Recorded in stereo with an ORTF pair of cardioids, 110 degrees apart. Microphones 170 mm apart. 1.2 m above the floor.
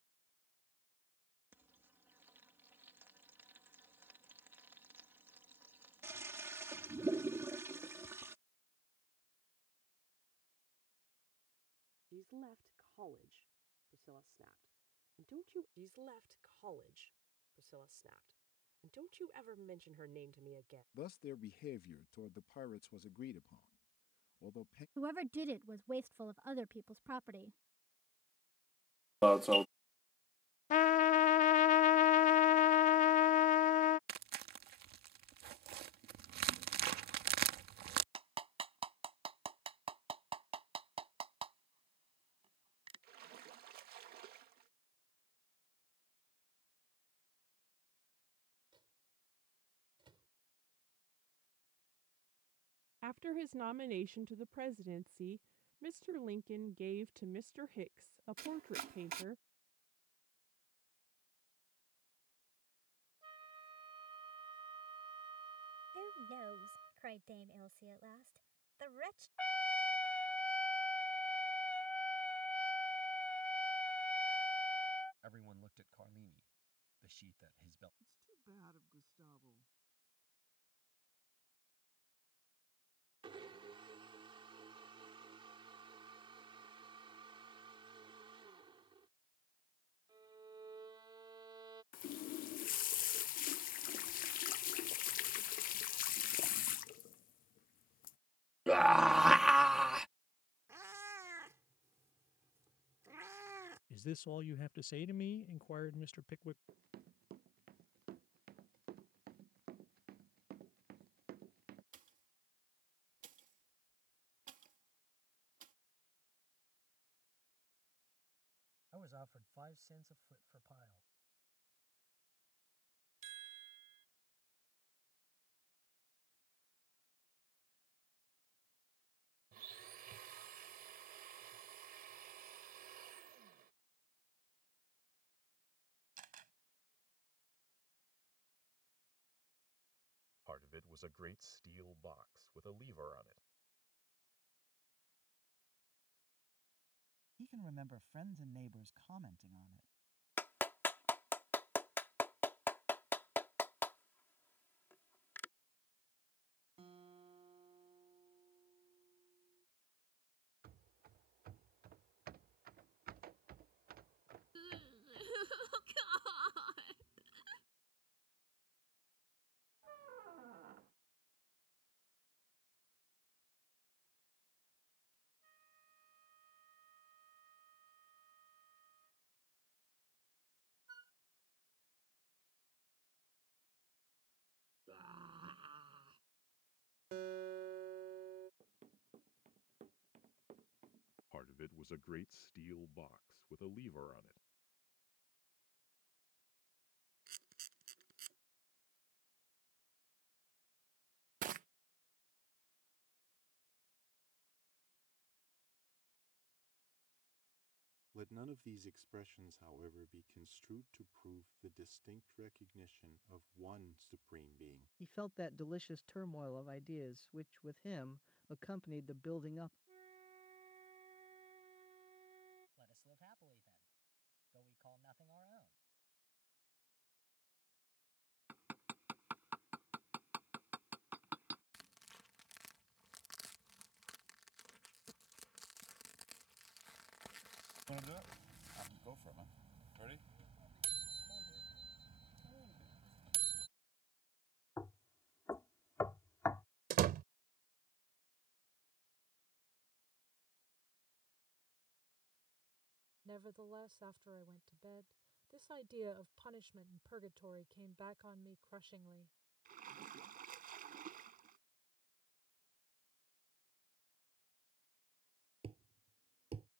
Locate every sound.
1.5 s frying: 15° right
6.0 s a toilet flushing: 15° right
12.1 s a woman speaking: 60° right
15.8 s a woman speaking: 60° right
20.9 s a man speaking: 65° left
25.0 s a woman speaking: 15° right
29.2 s an alarm: straight ahead
30.7 s a trumpet: 50° left
34.1 s tearing paper: 70° right
38.1 s a clap: 35° right
43.0 s a splash: 70° right
48.7 s a microwave: 30° right
53.0 s a woman speaking: 55° right
58.4 s chopping: 60° right
63.2 s a flute: 30° right
65.9 s a woman speaking: 65° right
69.4 s a trumpet: 5° left
75.2 s a man speaking: 70° right
78.0 s a woman speaking: 20° right
83.2 s a blender: 30° right
90.1 s a violin: 25° right
91.9 s a running tap: 60° left
98.7 s a scream: 5° right
100.7 s a cat meowing: 15° right
103.9 s a man speaking: 55° left
106.7 s running footsteps: 65° right
111.9 s a pop: 50° right
118.9 s a man speaking: 20° right
123.2 s a chime: 45° right
129.5 s a blender: 60° right
136.2 s a camera shutter: 55° right
140.5 s a man speaking: 20° right
147.4 s a man speaking: 40° right
150.4 s a clap: 10° left
156.8 s a guitar: 35° right
160.6 s running footsteps: 60° right
164.6 s crying: 30° right
169.8 s a squeak: 65° right
175.4 s a flute: 60° right
180.9 s a flute: 25° right
184.9 s a scream: 30° right
187.1 s a guitar: 65° right
188.6 s running footsteps: 45° right
191.3 s a man speaking: 65° left
197.3 s a camera shutter: 60° right
201.4 s crushing: 55° right
208.1 s a man speaking: 50° right
215.0 s a man speaking: 5° left
219.9 s a flute: 40° right
222.8 s a man speaking: 60° right
228.5 s hammering: 10° right
231.7 s tearing paper: straight ahead
237.9 s a bicycle bell: 35° right
244.8 s knocking: 15° left
246.9 s a door slam: 60° right
253.2 s a woman speaking: 30° right
259.6 s a splash: 55° right
265.6 s a thud: 35° right